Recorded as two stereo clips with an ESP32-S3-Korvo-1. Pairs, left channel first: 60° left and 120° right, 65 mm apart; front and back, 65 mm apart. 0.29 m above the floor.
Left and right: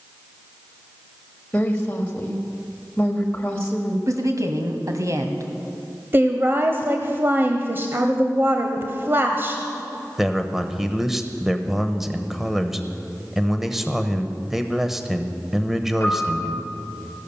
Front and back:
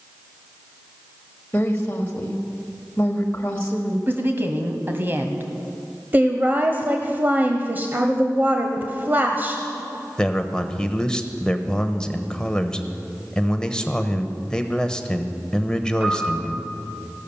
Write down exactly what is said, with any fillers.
Very softly, Margaret crossed the room. Was the beginning of the end. They rise like flying fish out of the water with a flash. Thereupon he loosed their bonds and collars, and when they saw him, they blessed him and rejoiced in him.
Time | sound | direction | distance
1.5 | a woman speaking | 15° left | 1.4 m
4.1 | a woman speaking | 130° right | 1.5 m
6.1 | a woman speaking | 140° right | 1.1 m
10.2 | a man speaking | 45° right | 1.0 m
16.0 | a piano | 115° left | 5 m